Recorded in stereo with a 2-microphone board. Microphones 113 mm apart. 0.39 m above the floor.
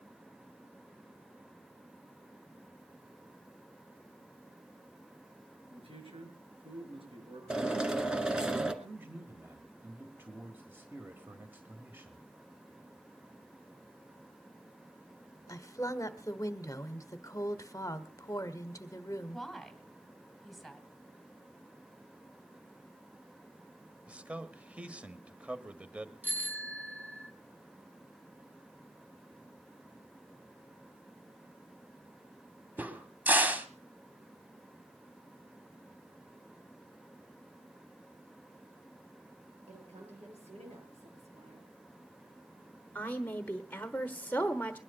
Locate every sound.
5.7 s a man speaking: 55° right (ahead or behind), 6 m
7.5 s a drill: 10° right (ahead or behind), 1.8 m
8.8 s a man speaking: 20° right (ahead or behind), 1.6 m
15.5 s a woman speaking: 30° left (ahead or behind), 1.2 m
19.3 s a woman speaking: centre (ahead or behind), 2.5 m
24.1 s a man speaking: 10° right (ahead or behind), 1.4 m
26.2 s a bicycle bell: 15° right (ahead or behind), 2 m
32.8 s a crack: 15° right (ahead or behind), 1.7 m
39.7 s a woman speaking: 75° right (ahead or behind), 7 m
43.0 s a woman speaking: 15° left (ahead or behind), 1.1 m